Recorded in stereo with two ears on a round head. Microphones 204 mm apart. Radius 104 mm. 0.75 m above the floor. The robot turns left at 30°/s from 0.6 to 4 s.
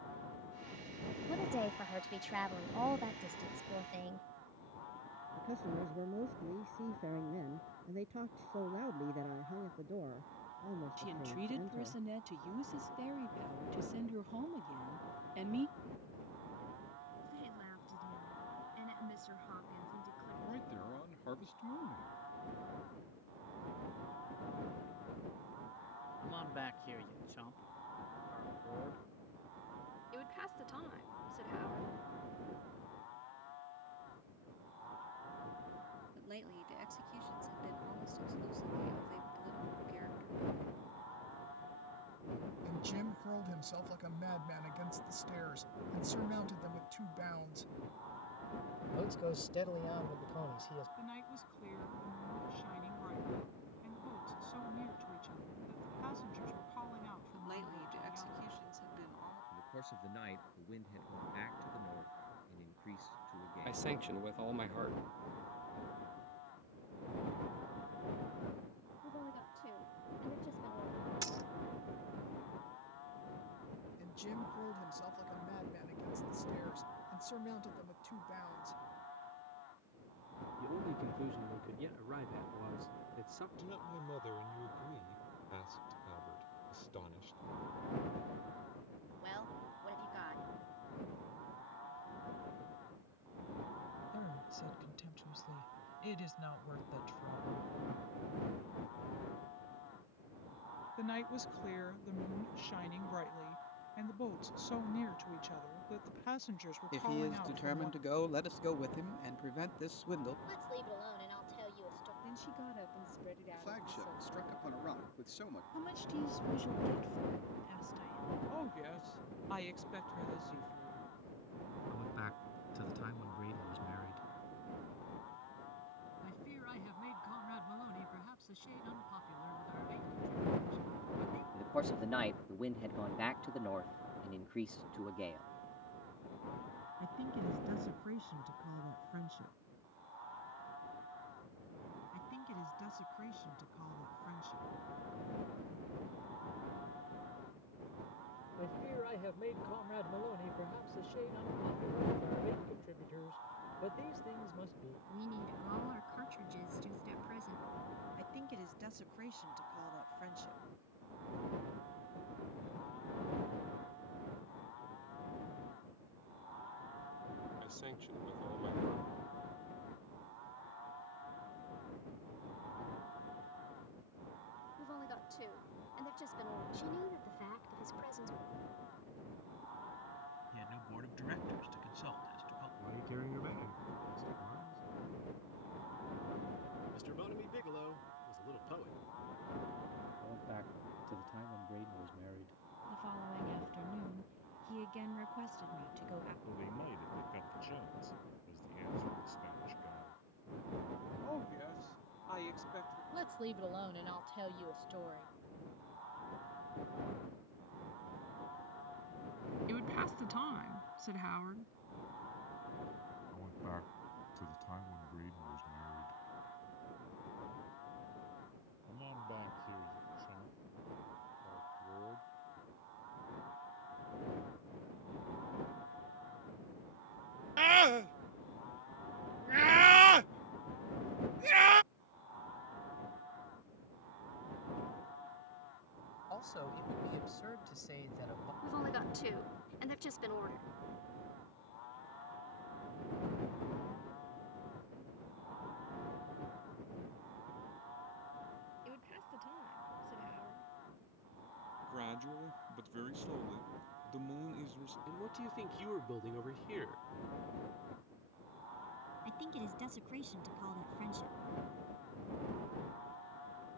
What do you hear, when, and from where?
1.3 s a woman speaking: 25° left; by 4.3 s 55° right
5.4 s a man speaking: 30° right (ahead or behind)
11.0 s a woman speaking: 30° right (ahead or behind)
17.2 s a woman speaking: 85° right
20.4 s a man speaking: 50° left (ahead or behind)
26.2 s a man speaking: 10° left (ahead or behind)
30.1 s a woman speaking: centre (ahead or behind)
36.1 s a woman speaking: 40° right (ahead or behind)
42.6 s a woman speaking: 45° right (ahead or behind)
49.0 s a man speaking: 25° left (ahead or behind)
51.0 s a woman speaking: 5° left (ahead or behind)
57.3 s a woman speaking: 65° right (ahead or behind)
59.5 s a man speaking: 55° left (ahead or behind)
63.6 s a man speaking: 30° right (ahead or behind)
69.0 s a woman speaking: 30° left (ahead or behind)
71.2 s a dropped coin: 15° right (ahead or behind)
74.0 s a woman speaking: 45° left (ahead or behind)
80.6 s a man speaking: 65° right (ahead or behind)
83.6 s a man speaking: 25° left (ahead or behind)
89.2 s a woman speaking: 60° right (ahead or behind)
94.1 s a woman speaking: 80° left
101.0 s a woman speaking: 45° left (ahead or behind)
106.9 s a man speaking: 25° left (ahead or behind)
110.5 s a woman speaking: 30° left (ahead or behind)
112.2 s a woman speaking: 25° left (ahead or behind)
113.5 s a man speaking: 45° left (ahead or behind)
115.7 s a woman speaking: 35° left (ahead or behind)
118.5 s a woman speaking: centre (ahead or behind)
121.9 s a man speaking: 65° left (ahead or behind)
126.2 s a man speaking: 65° left (ahead or behind)
131.5 s a man speaking: 5° left (ahead or behind)
137.0 s a woman speaking: 85° right
142.1 s a woman speaking: 70° left (ahead or behind)
148.6 s a man speaking: 35° left (ahead or behind)
155.1 s a woman speaking: 45° right (ahead or behind)
158.2 s a woman speaking: 40° right (ahead or behind)
167.6 s a man speaking: 25° right (ahead or behind)
174.8 s a woman speaking: 20° left (ahead or behind)
176.7 s a woman speaking: 75° left (ahead or behind)
180.5 s a man speaking: 70° left (ahead or behind)
182.8 s a man speaking: 15° right (ahead or behind)
186.9 s a man speaking: 70° left (ahead or behind)
190.2 s a man speaking: 30° right (ahead or behind)
192.9 s a woman speaking: 35° right (ahead or behind)
196.4 s a man speaking: 55° left (ahead or behind)
201.2 s a woman speaking: 15° left (ahead or behind)
203.1 s a woman speaking: 20° right (ahead or behind)
209.7 s a woman speaking: 55° right (ahead or behind)
213.3 s a man speaking: 15° left (ahead or behind)
218.9 s a man speaking: 20° right (ahead or behind)
227.6 s a scream: 35° right (ahead or behind)
236.3 s a man speaking: 15° left (ahead or behind)
238.6 s a woman speaking: 70° left (ahead or behind)
248.8 s a woman speaking: 35° right (ahead or behind)
251.9 s a man speaking: 30° right (ahead or behind)
255.1 s a man speaking: centre (ahead or behind)
259.2 s a woman speaking: 25° right (ahead or behind)